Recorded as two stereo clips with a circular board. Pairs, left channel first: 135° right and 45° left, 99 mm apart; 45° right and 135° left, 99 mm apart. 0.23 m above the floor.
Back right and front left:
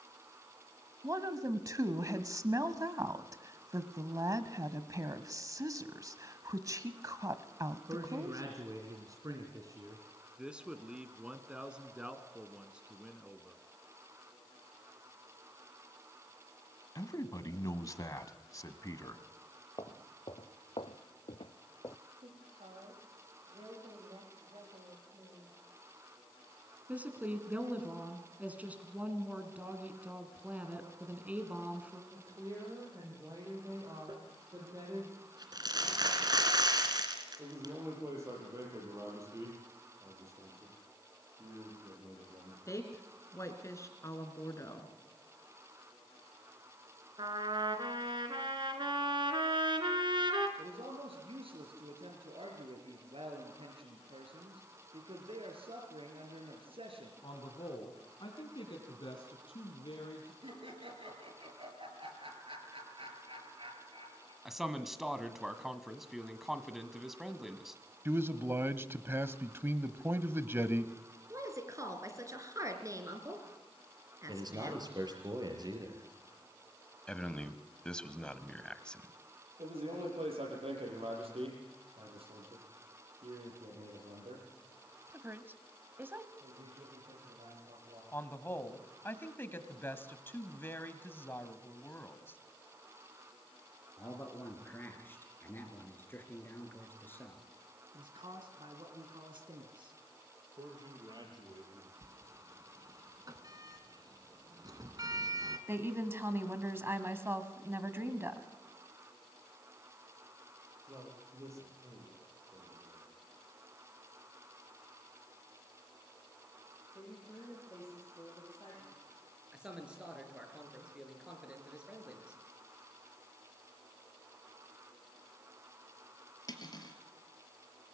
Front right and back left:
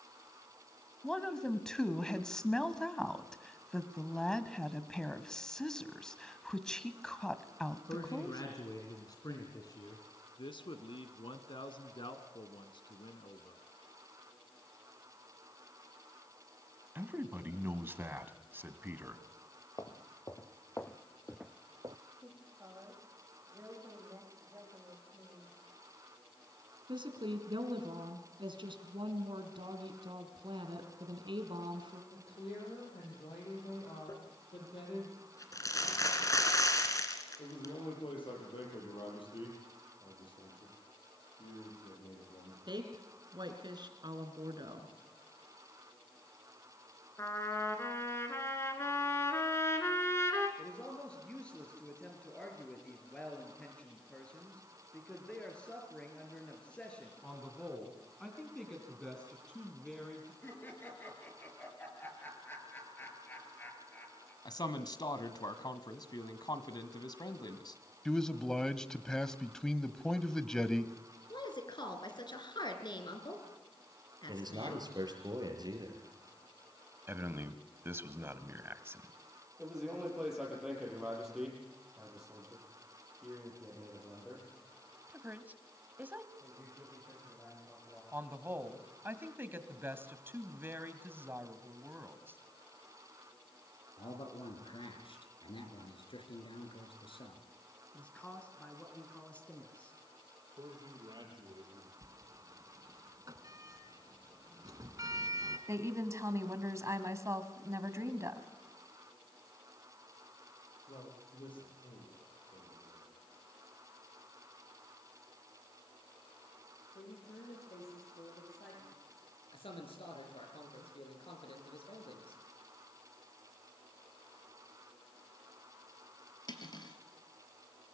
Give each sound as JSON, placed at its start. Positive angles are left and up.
{"t": 1.0, "sound": "a woman speaking", "azimuth_deg": 35, "distance_m": 1.3}
{"t": 7.9, "sound": "a man speaking", "azimuth_deg": 0, "distance_m": 2.5}
{"t": 10.4, "sound": "a man speaking", "azimuth_deg": -30, "distance_m": 1.8}
{"t": 16.9, "sound": "a man speaking", "azimuth_deg": -165, "distance_m": 1.3}
{"t": 19.8, "sound": "footsteps", "azimuth_deg": -95, "distance_m": 2.5}
{"t": 22.2, "sound": "a woman speaking", "azimuth_deg": 65, "distance_m": 8.5}
{"t": 26.9, "sound": "a woman speaking", "azimuth_deg": 120, "distance_m": 2.5}
{"t": 32.1, "sound": "a woman speaking", "azimuth_deg": -10, "distance_m": 9.0}
{"t": 34.1, "sound": "crumpling", "azimuth_deg": 5, "distance_m": 2.5}
{"t": 37.4, "sound": "a man speaking", "azimuth_deg": -15, "distance_m": 8.0}
{"t": 42.7, "sound": "a woman speaking", "azimuth_deg": 170, "distance_m": 3.0}
{"t": 47.2, "sound": "a trumpet", "azimuth_deg": 15, "distance_m": 2.5}
{"t": 50.6, "sound": "a man speaking", "azimuth_deg": 35, "distance_m": 4.0}
{"t": 57.2, "sound": "a man speaking", "azimuth_deg": -125, "distance_m": 2.5}
{"t": 60.4, "sound": "laughter", "azimuth_deg": 25, "distance_m": 5.0}
{"t": 64.5, "sound": "a man speaking", "azimuth_deg": -40, "distance_m": 1.6}
{"t": 68.0, "sound": "a man speaking", "azimuth_deg": 30, "distance_m": 1.0}
{"t": 71.3, "sound": "a woman speaking", "azimuth_deg": -10, "distance_m": 3.5}
{"t": 74.3, "sound": "a man speaking", "azimuth_deg": 90, "distance_m": 5.0}
{"t": 77.1, "sound": "a man speaking", "azimuth_deg": 155, "distance_m": 1.2}
{"t": 79.6, "sound": "a man speaking", "azimuth_deg": 50, "distance_m": 8.0}
{"t": 85.1, "sound": "a woman speaking", "azimuth_deg": 85, "distance_m": 1.2}
{"t": 86.4, "sound": "a man speaking", "azimuth_deg": 25, "distance_m": 9.5}
{"t": 88.1, "sound": "a man speaking", "azimuth_deg": 180, "distance_m": 1.6}
{"t": 94.0, "sound": "a man speaking", "azimuth_deg": -65, "distance_m": 3.5}
{"t": 97.9, "sound": "a man speaking", "azimuth_deg": 30, "distance_m": 3.0}
{"t": 100.6, "sound": "a man speaking", "azimuth_deg": 90, "distance_m": 6.5}
{"t": 102.0, "sound": "a sliding door", "azimuth_deg": 90, "distance_m": 1.7}
{"t": 105.7, "sound": "a woman speaking", "azimuth_deg": 95, "distance_m": 1.8}
{"t": 110.9, "sound": "a man speaking", "azimuth_deg": -15, "distance_m": 7.5}
{"t": 117.0, "sound": "a woman speaking", "azimuth_deg": -60, "distance_m": 6.0}
{"t": 119.5, "sound": "a man speaking", "azimuth_deg": -35, "distance_m": 4.5}
{"t": 126.5, "sound": "cutlery clinking", "azimuth_deg": -90, "distance_m": 2.5}